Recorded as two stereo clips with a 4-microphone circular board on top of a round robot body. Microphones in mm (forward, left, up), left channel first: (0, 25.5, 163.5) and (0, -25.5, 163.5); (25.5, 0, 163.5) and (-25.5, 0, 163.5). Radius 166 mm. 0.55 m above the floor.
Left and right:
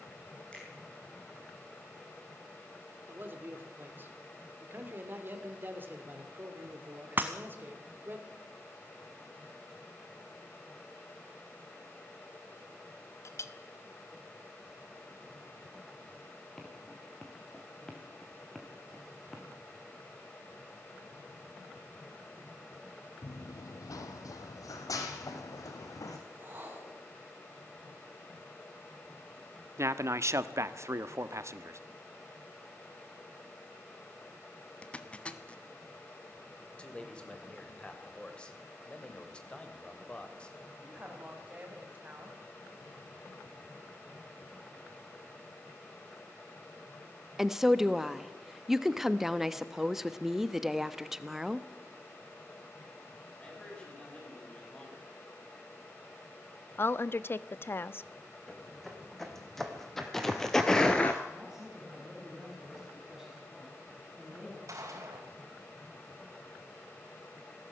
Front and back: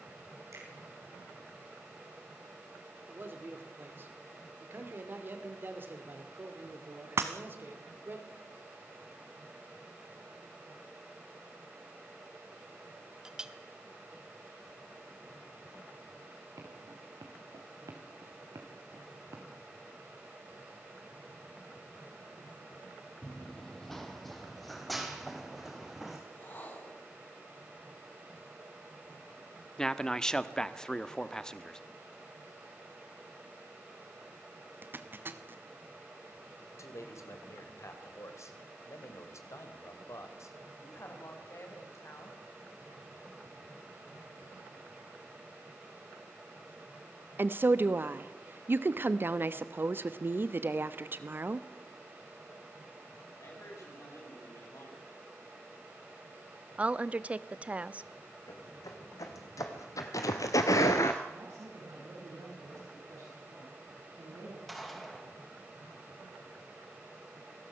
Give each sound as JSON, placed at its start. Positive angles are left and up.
{"t": 0.5, "sound": "a finger snap", "azimuth_deg": 160, "distance_m": 8.0}
{"t": 3.1, "sound": "a man speaking", "azimuth_deg": -135, "distance_m": 2.5}
{"t": 7.2, "sound": "breaking glass", "azimuth_deg": -145, "distance_m": 0.6}
{"t": 13.2, "sound": "a clink", "azimuth_deg": 105, "distance_m": 1.3}
{"t": 16.6, "sound": "footsteps", "azimuth_deg": 165, "distance_m": 4.0}
{"t": 23.2, "sound": "running footsteps", "azimuth_deg": 75, "distance_m": 0.8}
{"t": 26.3, "sound": "a whoosh", "azimuth_deg": -45, "distance_m": 8.0}
{"t": 29.8, "sound": "a man speaking", "azimuth_deg": -75, "distance_m": 1.2}
{"t": 34.8, "sound": "a zipper", "azimuth_deg": 150, "distance_m": 1.5}
{"t": 36.7, "sound": "a man speaking", "azimuth_deg": 20, "distance_m": 3.0}
{"t": 40.8, "sound": "a woman speaking", "azimuth_deg": -30, "distance_m": 5.0}
{"t": 47.4, "sound": "a woman speaking", "azimuth_deg": -170, "distance_m": 1.1}
{"t": 53.4, "sound": "a man speaking", "azimuth_deg": 20, "distance_m": 6.5}
{"t": 56.8, "sound": "a woman speaking", "azimuth_deg": 120, "distance_m": 0.9}
{"t": 58.5, "sound": "footsteps", "azimuth_deg": 5, "distance_m": 3.5}
{"t": 61.3, "sound": "a man speaking", "azimuth_deg": -170, "distance_m": 6.0}
{"t": 64.7, "sound": "a gunshot", "azimuth_deg": -90, "distance_m": 4.5}